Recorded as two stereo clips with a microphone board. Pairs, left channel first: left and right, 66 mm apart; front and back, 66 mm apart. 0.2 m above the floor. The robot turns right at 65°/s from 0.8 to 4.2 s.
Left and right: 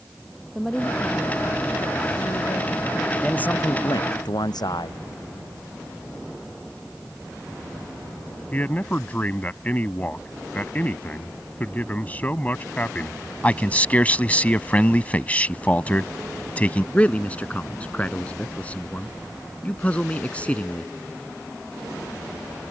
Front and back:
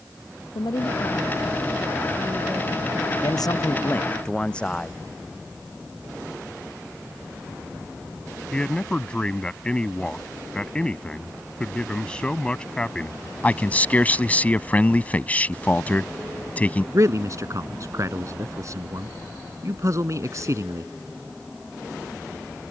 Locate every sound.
0.6 s a woman speaking: 5° left; by 3.1 s 155° left
3.2 s a man speaking: 10° left; by 5.0 s 75° left
8.5 s a man speaking: 55° left
13.4 s a man speaking: 40° left
16.9 s a man speaking: 155° left